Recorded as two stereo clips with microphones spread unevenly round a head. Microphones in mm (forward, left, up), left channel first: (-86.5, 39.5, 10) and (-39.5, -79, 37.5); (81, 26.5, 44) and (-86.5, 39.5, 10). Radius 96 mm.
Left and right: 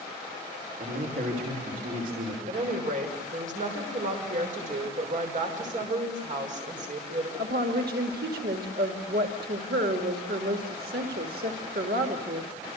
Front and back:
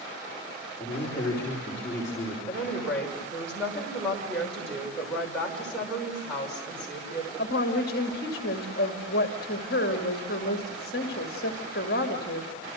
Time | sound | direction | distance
0.8 | a man speaking | 80° right | 5 m
2.5 | a woman speaking | 90° right | 6 m
7.4 | a woman speaking | 45° right | 2.5 m